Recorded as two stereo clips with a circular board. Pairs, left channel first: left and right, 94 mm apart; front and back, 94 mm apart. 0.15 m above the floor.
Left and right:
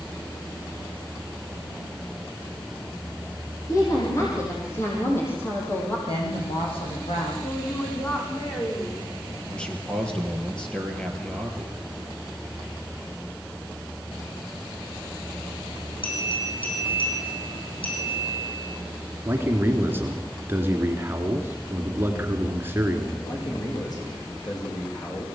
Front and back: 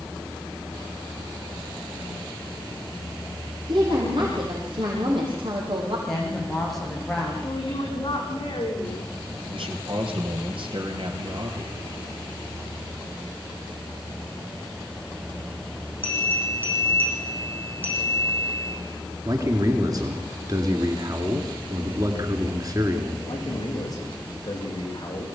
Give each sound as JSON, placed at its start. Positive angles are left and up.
{"t": 3.7, "sound": "a woman speaking", "azimuth_deg": 145, "distance_m": 6.5}
{"t": 6.1, "sound": "a woman speaking", "azimuth_deg": 85, "distance_m": 8.5}
{"t": 7.4, "sound": "a woman speaking", "azimuth_deg": 35, "distance_m": 7.0}
{"t": 9.5, "sound": "a man speaking", "azimuth_deg": 170, "distance_m": 4.0}
{"t": 16.0, "sound": "a bell", "azimuth_deg": 110, "distance_m": 8.0}
{"t": 19.2, "sound": "a man speaking", "azimuth_deg": -150, "distance_m": 2.5}
{"t": 23.3, "sound": "a man speaking", "azimuth_deg": 45, "distance_m": 7.5}